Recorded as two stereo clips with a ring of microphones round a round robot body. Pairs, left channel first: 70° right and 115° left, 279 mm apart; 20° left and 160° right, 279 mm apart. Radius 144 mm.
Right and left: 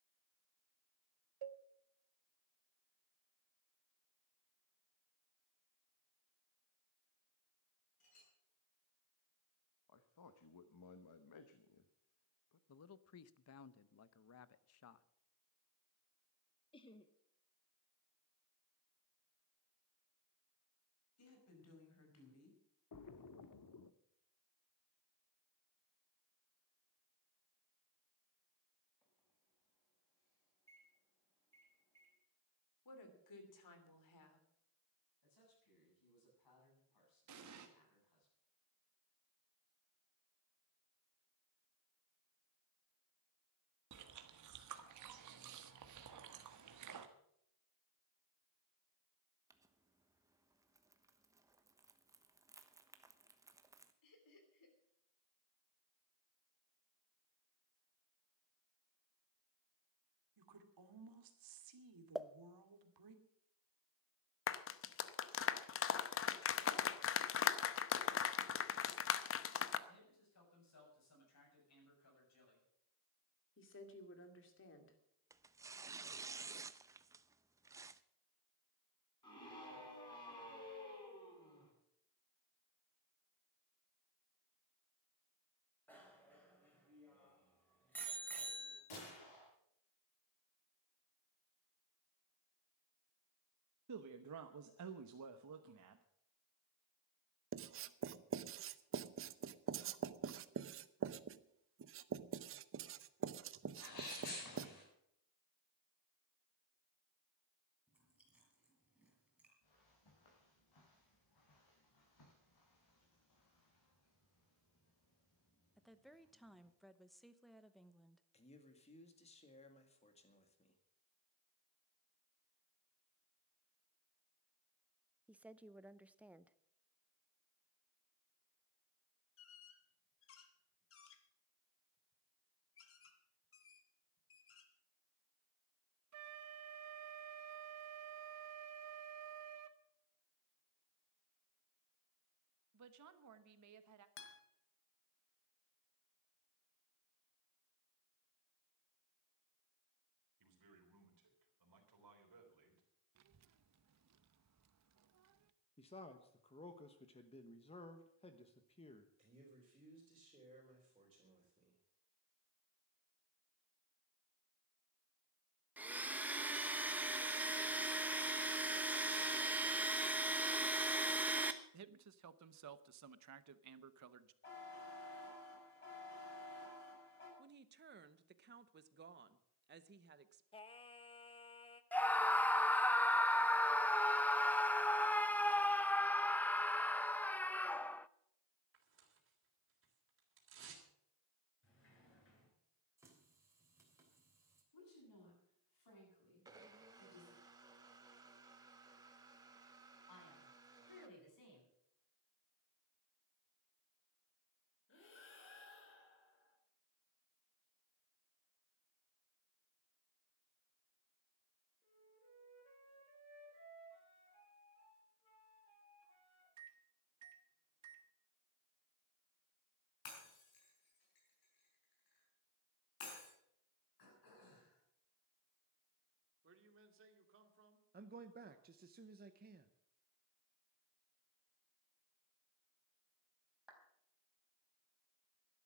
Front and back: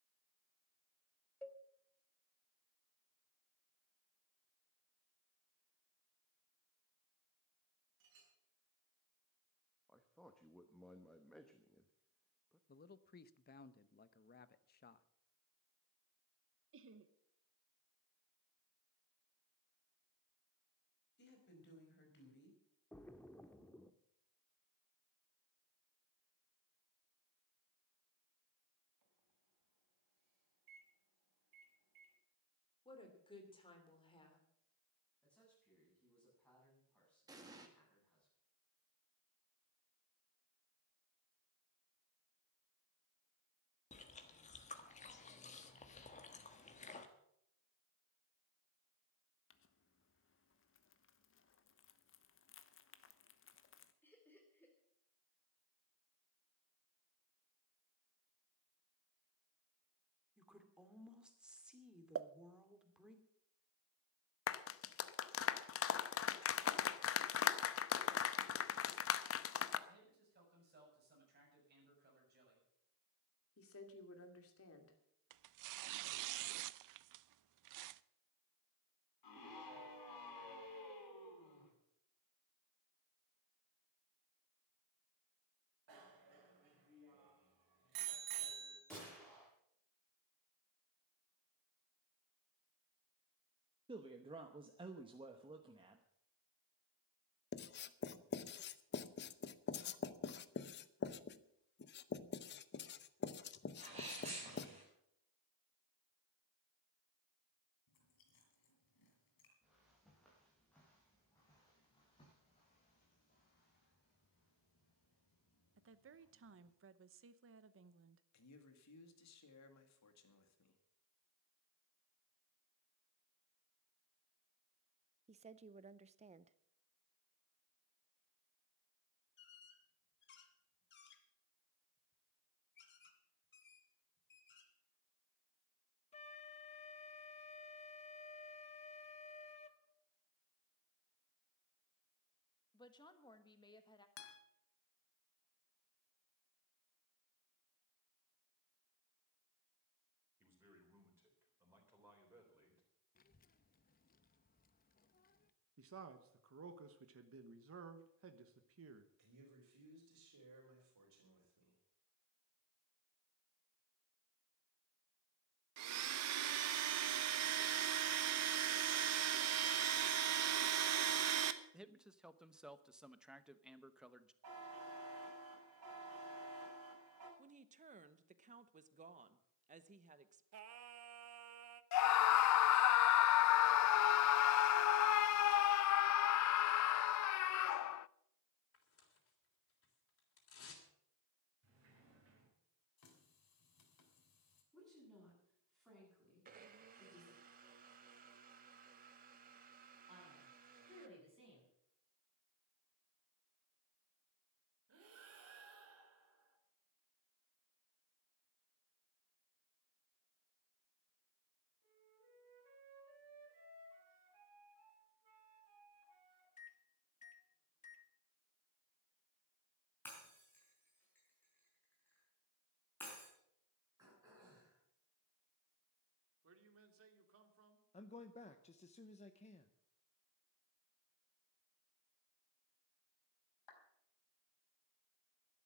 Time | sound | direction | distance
1.4 | a cowbell | 110° left | 0.9 m
8.0 | a clink | 130° right | 7 m
9.9 | a man speaking | 65° right | 1.1 m
12.7 | a man speaking | 35° right | 0.7 m
16.7 | laughter | 135° right | 1.0 m
21.2 | a woman speaking | 30° right | 4.5 m
22.9 | a splash | 60° right | 0.7 m
29.0 | a microwave | 150° right | 5 m
32.9 | a woman speaking | 50° right | 3 m
35.2 | a man speaking | 65° right | 8 m
37.3 | an explosion | 125° left | 2 m
43.9 | chewing | 90° left | 1.5 m
49.5 | crumpling | 35° left | 1.1 m
54.0 | laughter | 60° right | 4 m
60.4 | a woman speaking | 115° left | 2.5 m
62.1 | a pop | 160° right | 0.6 m
64.5 | a clap | 20° right | 0.8 m
69.9 | a man speaking | 100° right | 8.5 m
73.6 | a woman speaking | 20° right | 2.5 m
75.3 | tearing paper | 170° right | 0.5 m
79.2 | a scream | 10° left | 6.5 m
85.9 | a bicycle bell | 150° right | 3.5 m
88.9 | a gunshot | 65° right | 9 m
93.9 | a man speaking | 130° left | 1.0 m
97.5 | writing | 70° left | 0.7 m
103.8 | a sneeze | 90° right | 8.5 m
107.9 | chewing | 25° left | 5 m
109.6 | footsteps | 70° right | 6.5 m
115.8 | a woman speaking | 155° right | 1.0 m
118.3 | a man speaking | straight ahead | 2 m
125.3 | a woman speaking | 170° right | 0.6 m
129.4 | a squeak | 25° right | 1.5 m
136.1 | a flute | 90° left | 1.0 m
142.7 | a woman speaking | 95° left | 1.4 m
144.2 | a guitar | 20° right | 1.9 m
150.4 | a man speaking | 120° left | 4 m
153.2 | a child speaking | 85° left | 0.8 m
155.8 | a man speaking | 135° right | 1.2 m
159.2 | a man speaking | 175° right | 3.5 m
165.8 | a blender | 165° right | 1.0 m
171.7 | a man speaking | 115° left | 0.9 m
174.4 | a buzzer | 120° right | 7.5 m
177.4 | a woman speaking | 150° left | 0.9 m
180.5 | singing | 135° right | 0.8 m
181.9 | a scream | 15° left | 0.5 m
188.7 | tearing paper | 65° left | 3.5 m
191.6 | a sliding door | 115° right | 7 m
193.0 | a running tap | 30° left | 3 m
194.7 | a woman speaking | 65° right | 9 m
196.4 | a blender | straight behind | 0.8 m
200.1 | a man speaking | 85° right | 7.5 m
204.9 | breathing | 115° right | 2.5 m
211.8 | a flute | 140° right | 6 m
216.6 | a microwave | 90° left | 1.2 m
220.1 | breaking glass | 60° right | 5.5 m
224.0 | throat clearing | 80° right | 9.5 m
226.4 | a man speaking | 160° left | 2 m
227.9 | a man speaking | 75° left | 0.8 m
233.7 | a clap | 25° left | 4 m